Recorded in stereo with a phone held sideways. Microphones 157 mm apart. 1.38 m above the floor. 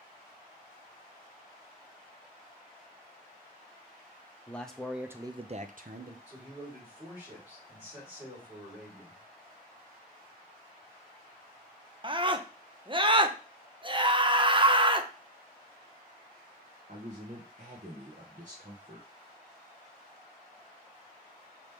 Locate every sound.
4.5 s a man speaking: 10° left (ahead or behind), 1.0 m; by 6.2 s 60° right (ahead or behind), 0.7 m
6.3 s a man speaking: 15° right (ahead or behind), 3 m
12.0 s a scream: 30° right (ahead or behind), 0.6 m
16.9 s a man speaking: 50° right (ahead or behind), 1.0 m